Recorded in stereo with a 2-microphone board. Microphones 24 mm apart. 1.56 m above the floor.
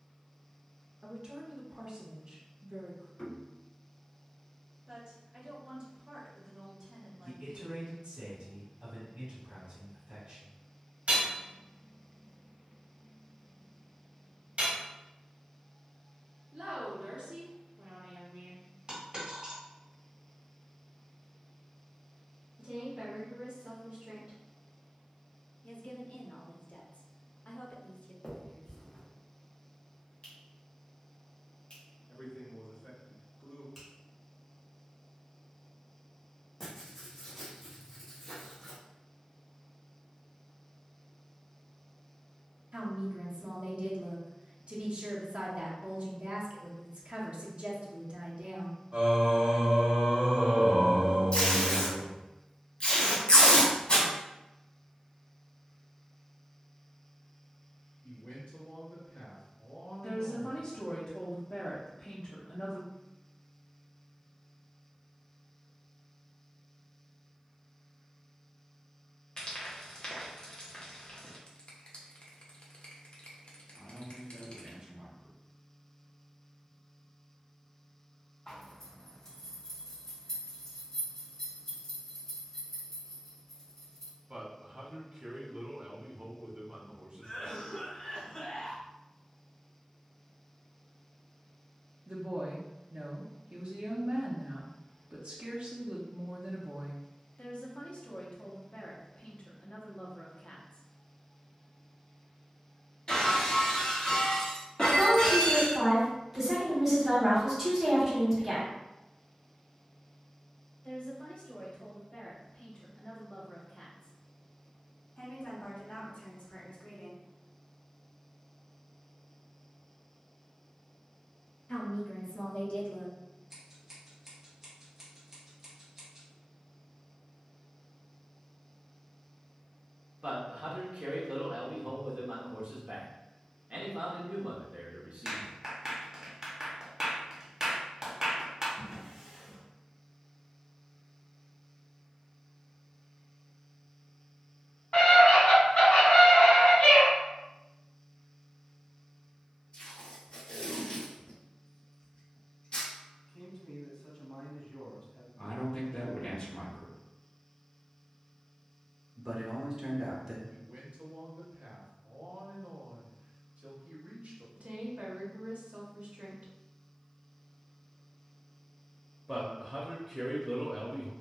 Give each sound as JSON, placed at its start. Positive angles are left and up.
{"t": 1.0, "sound": "a woman speaking", "side_deg": -30, "distance_m": 0.7}
{"t": 3.2, "sound": "knocking", "side_deg": 65, "distance_m": 1.4}
{"t": 4.9, "sound": "a woman speaking", "side_deg": -35, "distance_m": 1.2}
{"t": 7.2, "sound": "a man speaking", "side_deg": -60, "distance_m": 1.4}
{"t": 11.1, "sound": "hammering", "side_deg": -65, "distance_m": 1.3}
{"t": 16.5, "sound": "a woman speaking", "side_deg": -70, "distance_m": 0.6}
{"t": 18.9, "sound": "a dropped coin", "side_deg": -40, "distance_m": 1.7}
{"t": 22.6, "sound": "a woman speaking", "side_deg": -45, "distance_m": 0.8}
{"t": 25.6, "sound": "a woman speaking", "side_deg": 70, "distance_m": 0.5}
{"t": 28.2, "sound": "a finger snap", "side_deg": 40, "distance_m": 0.9}
{"t": 32.1, "sound": "a man speaking", "side_deg": 40, "distance_m": 1.2}
{"t": 33.8, "sound": "a finger snap", "side_deg": -5, "distance_m": 0.9}
{"t": 36.6, "sound": "writing", "side_deg": 10, "distance_m": 0.8}
{"t": 42.7, "sound": "a woman speaking", "side_deg": -60, "distance_m": 0.7}
{"t": 48.9, "sound": "singing", "side_deg": -50, "distance_m": 0.8}
{"t": 51.3, "sound": "tape being pulled", "side_deg": 45, "distance_m": 1.7}
{"t": 58.0, "sound": "a man speaking", "side_deg": 65, "distance_m": 1.2}
{"t": 60.0, "sound": "a woman speaking", "side_deg": 35, "distance_m": 0.5}
{"t": 69.4, "sound": "frying", "side_deg": 35, "distance_m": 0.7}
{"t": 71.5, "sound": "a finger snap", "side_deg": 55, "distance_m": 0.6}
{"t": 73.7, "sound": "a man speaking", "side_deg": -55, "distance_m": 0.6}
{"t": 78.5, "sound": "a zipper", "side_deg": 20, "distance_m": 0.8}
{"t": 84.3, "sound": "a man speaking", "side_deg": -45, "distance_m": 0.8}
{"t": 87.2, "sound": "a cough", "side_deg": 35, "distance_m": 0.7}
{"t": 92.1, "sound": "a woman speaking", "side_deg": -55, "distance_m": 0.5}
{"t": 97.4, "sound": "a woman speaking", "side_deg": 55, "distance_m": 0.6}
{"t": 103.1, "sound": "breaking glass", "side_deg": 35, "distance_m": 1.2}
{"t": 104.9, "sound": "a woman speaking", "side_deg": -15, "distance_m": 1.2}
{"t": 110.8, "sound": "a woman speaking", "side_deg": 60, "distance_m": 1.3}
{"t": 115.2, "sound": "a woman speaking", "side_deg": 65, "distance_m": 1.0}
{"t": 121.7, "sound": "a woman speaking", "side_deg": 60, "distance_m": 1.0}
{"t": 123.5, "sound": "scissors", "side_deg": -15, "distance_m": 0.9}
{"t": 130.2, "sound": "a man speaking", "side_deg": -55, "distance_m": 0.8}
{"t": 135.2, "sound": "a clap", "side_deg": -20, "distance_m": 0.6}
{"t": 138.8, "sound": "a drawer", "side_deg": -15, "distance_m": 0.7}
{"t": 144.9, "sound": "a scream", "side_deg": 50, "distance_m": 1.4}
{"t": 149.7, "sound": "tape being pulled", "side_deg": 45, "distance_m": 1.5}
{"t": 153.3, "sound": "a man speaking", "side_deg": 35, "distance_m": 0.7}
{"t": 155.4, "sound": "a man speaking", "side_deg": 50, "distance_m": 0.6}
{"t": 159.2, "sound": "a man speaking", "side_deg": -25, "distance_m": 0.7}
{"t": 160.5, "sound": "a man speaking", "side_deg": -80, "distance_m": 0.8}
{"t": 164.6, "sound": "a woman speaking", "side_deg": -80, "distance_m": 0.7}
{"t": 169.3, "sound": "a man speaking", "side_deg": -5, "distance_m": 0.6}